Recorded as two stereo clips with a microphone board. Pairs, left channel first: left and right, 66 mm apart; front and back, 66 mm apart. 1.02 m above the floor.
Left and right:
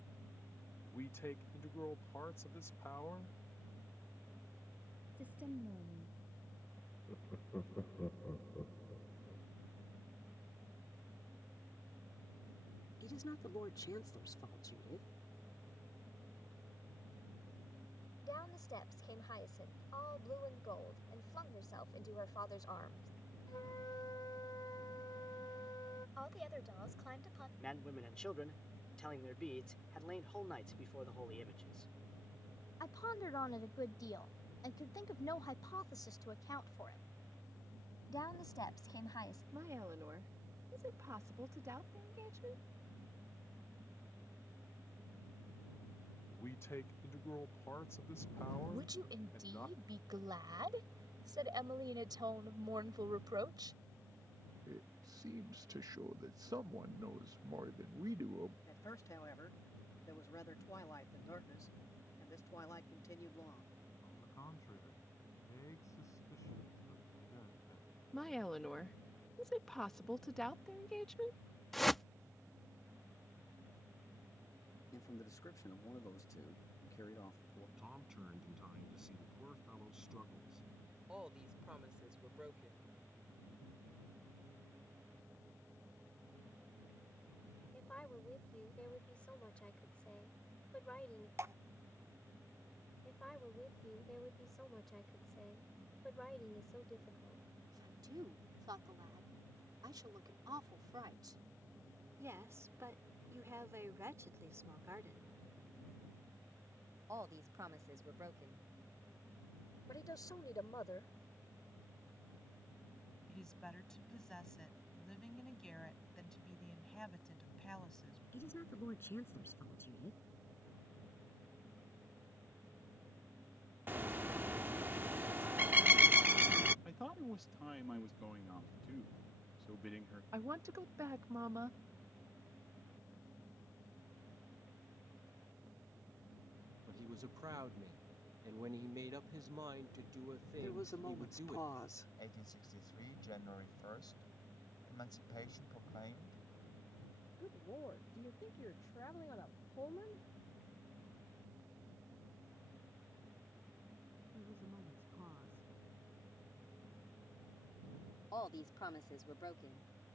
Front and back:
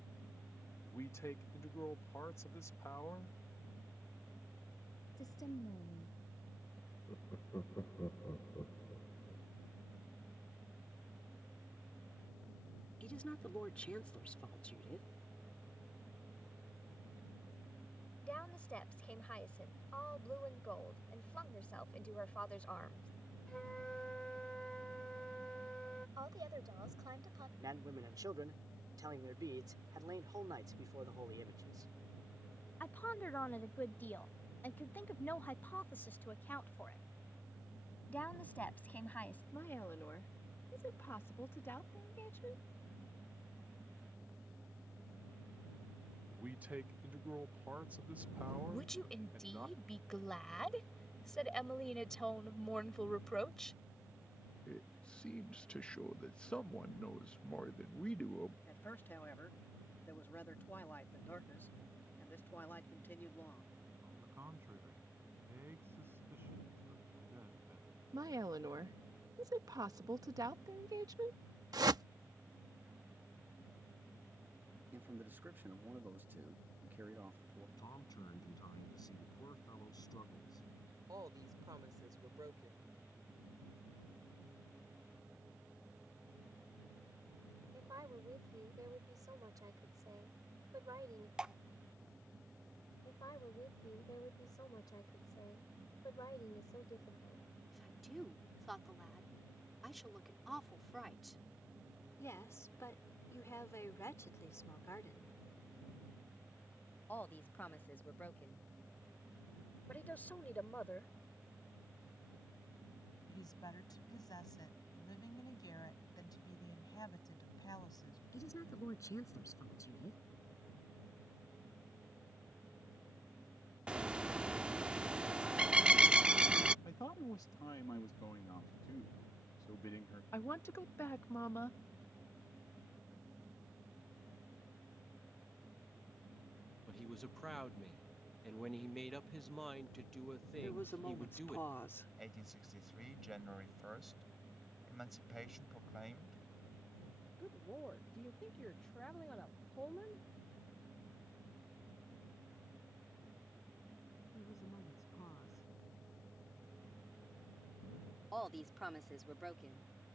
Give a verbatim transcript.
We take integral parts of his power? Just a moment. It is not the Lord Chancellor's fault, Judith. Down the steps came Hyacinth, all blue and gold, and flung herself into her father's arms. All the other dolls climbed upon... Men, women, and children, telling their beads, had lain whole nights before the holy images. I pondered on it a good deal, and could think of no hypothesis to account for it. Down the steps came Hyacinth. My Eleanor, is it possible to doubt the engagement? We take integral parts of this power? Would you indeed not... be glad? Said Emily in a tone of mournful reproach. It seems to show that someone knows more than we do. At first, however, there was rather twilight than darkness, and this twilight continued long. On the contrary, vague suspicions of dead. My Eleanor, is it possible to doubt the engagement? And from the description of one of those two, he carried off the poor. Tom turned in time to see the poor fellow's struggles. All these promises were broken. If I were with you, there would be so much I could say, but writing... If I were with you, there would be so much I could say, but writing is so difficult. If I do, thought the lad, I shall look an awful fright. Yes, but you have a wretchedly small garden. All these promises were broken. But he does so need a mother. It is better to possess it, living in a garret, than to be the inhabitant of palaces. It is not the Lord Chancellor's fault, Judith. I thought it was time I was going off too, so bidding her... I want to go back, Mama. But he was a proud man, and when he made up his mind to do a thing, there was a moment's he would do pause. It. eighteen sixty-three, January first, Emancipation proclaimed. Good Lord, do you think you're traveling on a Pullman? There was a moment's pause. All these promises were broken.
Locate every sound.
0.8 s a man speaking: 40° left
5.2 s a woman speaking: 25° right
7.1 s laughter: 25° left
13.0 s a woman speaking: 70° left
18.2 s a woman speaking: 70° left
23.5 s a flute: 75° left
26.2 s a woman speaking: straight behind
27.6 s a man speaking: 165° left
32.8 s a woman speaking: 60° left
38.1 s a woman speaking: 65° left
39.5 s a woman speaking: 55° right
46.3 s a man speaking: 120° left
48.7 s a woman speaking: 85° right
54.7 s a man speaking: 75° right
58.7 s a man speaking: 55° left
64.0 s a man speaking: 125° left
68.1 s a woman speaking: 170° left
71.7 s a whoosh: 175° left
74.9 s a man speaking: 120° left
77.8 s a man speaking: 10° right
81.1 s a woman speaking: 170° right
87.7 s a woman speaking: 160° left
91.4 s dripping: 110° right
93.0 s a woman speaking: straight ahead
97.7 s a woman speaking: 90° right
102.2 s a woman speaking: 45° right
107.1 s a woman speaking: 60° right
109.9 s a man speaking: 60° left
113.3 s a woman speaking: 5° left
118.3 s a woman speaking: 35° left
123.9 s a bird: 120° right
126.8 s a man speaking: 5° right
130.3 s a woman speaking: 50° right
136.9 s a man speaking: 85° right
140.6 s a woman speaking: 50° left
142.2 s a man speaking: 90° left
147.4 s a woman speaking: 75° left
154.3 s a woman speaking: 35° right
158.3 s a woman speaking: 90° left